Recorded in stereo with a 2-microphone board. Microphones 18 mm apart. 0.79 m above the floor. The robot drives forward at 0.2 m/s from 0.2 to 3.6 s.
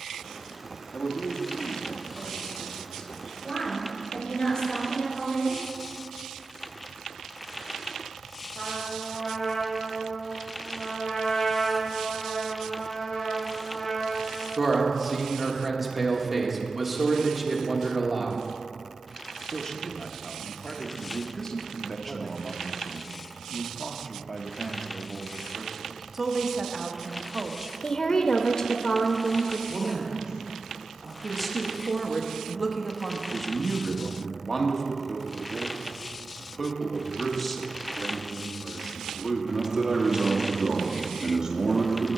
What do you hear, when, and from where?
0.9 s a man speaking: 60° left (ahead or behind), 1.3 m
3.4 s a woman speaking: 80° left, 3 m
8.6 s a trumpet: 30° left (ahead or behind), 4 m
14.6 s a man speaking: 10° right (ahead or behind), 1.4 m
19.5 s a man speaking: 30° left (ahead or behind), 0.9 m
21.4 s a man speaking: 5° left (ahead or behind), 0.8 m
26.1 s a woman speaking: 25° right (ahead or behind), 0.8 m
27.8 s a woman speaking: 45° left (ahead or behind), 0.6 m
29.7 s a woman speaking: 75° right (ahead or behind), 1.6 m
31.2 s a woman speaking: centre (ahead or behind), 1.1 m
33.3 s a man speaking: 5° left (ahead or behind), 1.2 m
39.5 s a man speaking: 45° right (ahead or behind), 1.5 m